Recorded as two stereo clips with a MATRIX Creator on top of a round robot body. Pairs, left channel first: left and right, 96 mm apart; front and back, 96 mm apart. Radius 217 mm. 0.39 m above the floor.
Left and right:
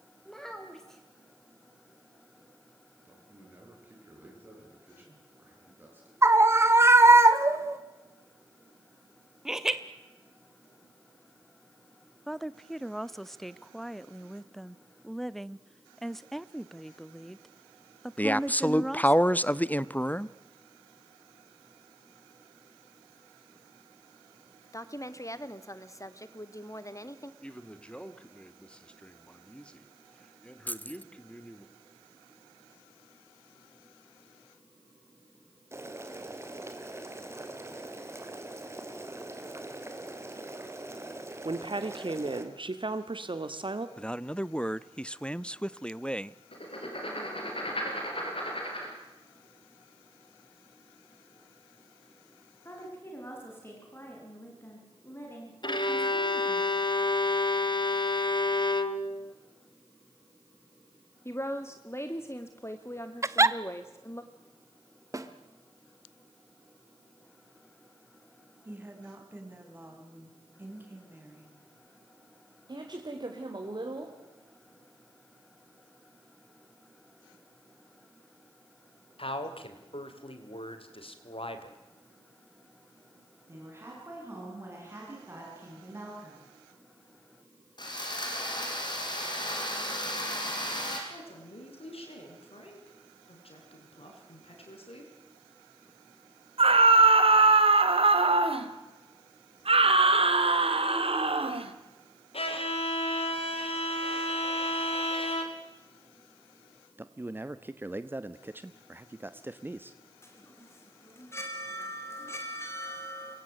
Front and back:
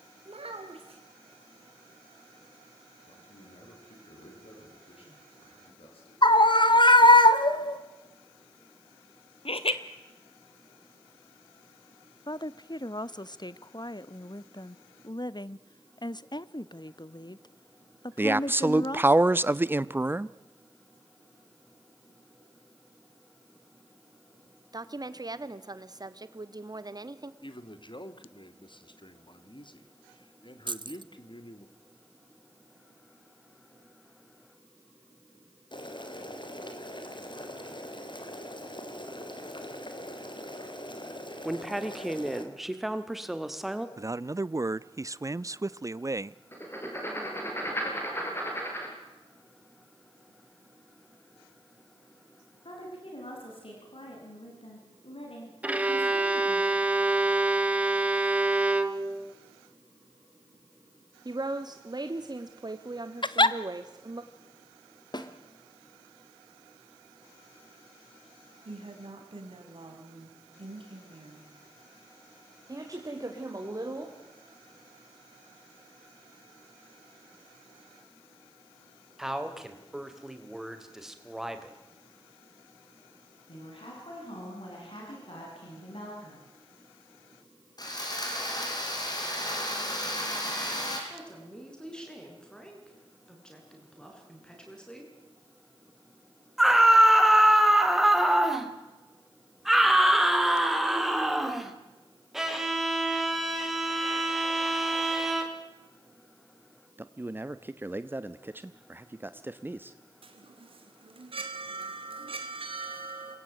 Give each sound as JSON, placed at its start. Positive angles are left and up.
{"t": 0.2, "sound": "a child speaking", "azimuth_deg": 175, "distance_m": 2.5}
{"t": 3.0, "sound": "a man speaking", "azimuth_deg": -20, "distance_m": 9.5}
{"t": 6.2, "sound": "a scream", "azimuth_deg": -30, "distance_m": 2.5}
{"t": 9.4, "sound": "laughter", "azimuth_deg": -5, "distance_m": 2.0}
{"t": 12.3, "sound": "a woman speaking", "azimuth_deg": 5, "distance_m": 1.0}
{"t": 18.2, "sound": "a man speaking", "azimuth_deg": 140, "distance_m": 0.9}
{"t": 24.7, "sound": "a woman speaking", "azimuth_deg": 140, "distance_m": 1.6}
{"t": 27.4, "sound": "a man speaking", "azimuth_deg": 15, "distance_m": 2.5}
{"t": 30.7, "sound": "keys jangling", "azimuth_deg": 160, "distance_m": 1.0}
{"t": 35.7, "sound": "boiling", "azimuth_deg": -30, "distance_m": 3.0}
{"t": 41.5, "sound": "a woman speaking", "azimuth_deg": -95, "distance_m": 1.7}
{"t": 44.0, "sound": "a man speaking", "azimuth_deg": 160, "distance_m": 0.8}
{"t": 46.5, "sound": "writing", "azimuth_deg": 65, "distance_m": 6.5}
{"t": 52.6, "sound": "a woman speaking", "azimuth_deg": 25, "distance_m": 6.0}
{"t": 55.6, "sound": "a violin", "azimuth_deg": 105, "distance_m": 2.0}
{"t": 61.2, "sound": "a woman speaking", "azimuth_deg": 145, "distance_m": 1.6}
{"t": 63.2, "sound": "a giggle", "azimuth_deg": -30, "distance_m": 0.9}
{"t": 65.1, "sound": "a snare drum", "azimuth_deg": -40, "distance_m": 2.0}
{"t": 68.7, "sound": "a woman speaking", "azimuth_deg": -160, "distance_m": 5.0}
{"t": 72.7, "sound": "a woman speaking", "azimuth_deg": -130, "distance_m": 3.0}
{"t": 79.2, "sound": "a man speaking", "azimuth_deg": 95, "distance_m": 3.5}
{"t": 83.5, "sound": "a woman speaking", "azimuth_deg": -25, "distance_m": 7.5}
{"t": 87.8, "sound": "sawing", "azimuth_deg": 50, "distance_m": 5.0}
{"t": 91.1, "sound": "a woman speaking", "azimuth_deg": 80, "distance_m": 7.0}
{"t": 96.6, "sound": "a scream", "azimuth_deg": -95, "distance_m": 3.0}
{"t": 102.3, "sound": "a violin", "azimuth_deg": 95, "distance_m": 3.5}
{"t": 107.0, "sound": "a man speaking", "azimuth_deg": -135, "distance_m": 1.2}
{"t": 110.2, "sound": "a chime", "azimuth_deg": 155, "distance_m": 2.5}